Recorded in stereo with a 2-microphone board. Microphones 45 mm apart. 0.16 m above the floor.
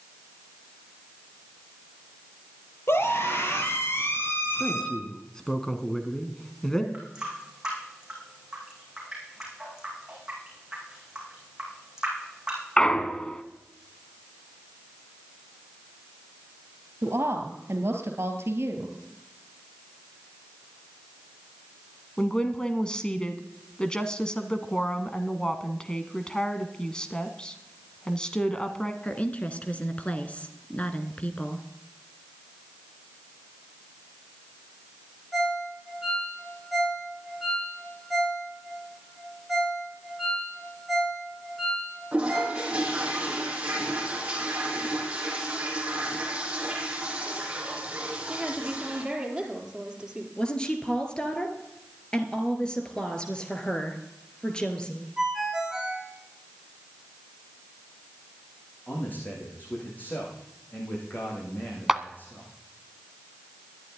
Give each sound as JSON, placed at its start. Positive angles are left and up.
{"t": 2.9, "sound": "a scream", "side_deg": 60, "distance_m": 4.0}
{"t": 4.6, "sound": "a man speaking", "side_deg": 15, "distance_m": 1.6}
{"t": 6.9, "sound": "a running tap", "side_deg": -15, "distance_m": 6.5}
{"t": 12.8, "sound": "a clunk", "side_deg": 20, "distance_m": 0.9}
{"t": 17.0, "sound": "a woman speaking", "side_deg": -65, "distance_m": 2.5}
{"t": 22.2, "sound": "a woman speaking", "side_deg": 15, "distance_m": 1.2}
{"t": 29.0, "sound": "a woman speaking", "side_deg": 30, "distance_m": 1.5}
{"t": 35.3, "sound": "a ringtone", "side_deg": 0, "distance_m": 8.0}
{"t": 42.1, "sound": "a toilet flushing", "side_deg": -25, "distance_m": 3.0}
{"t": 48.3, "sound": "a woman speaking", "side_deg": -15, "distance_m": 4.5}
{"t": 50.4, "sound": "a woman speaking", "side_deg": 20, "distance_m": 2.5}
{"t": 55.2, "sound": "a ringtone", "side_deg": -5, "distance_m": 7.0}
{"t": 58.9, "sound": "a man speaking", "side_deg": 40, "distance_m": 8.0}
{"t": 61.9, "sound": "a clap", "side_deg": -10, "distance_m": 0.8}